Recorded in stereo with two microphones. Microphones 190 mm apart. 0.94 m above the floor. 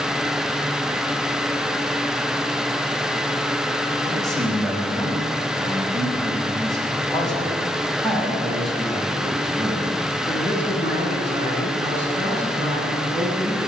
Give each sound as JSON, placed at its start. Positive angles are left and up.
{"t": 4.0, "sound": "a man speaking", "side_deg": 0, "distance_m": 6.5}
{"t": 10.3, "sound": "a man speaking", "side_deg": 75, "distance_m": 10.0}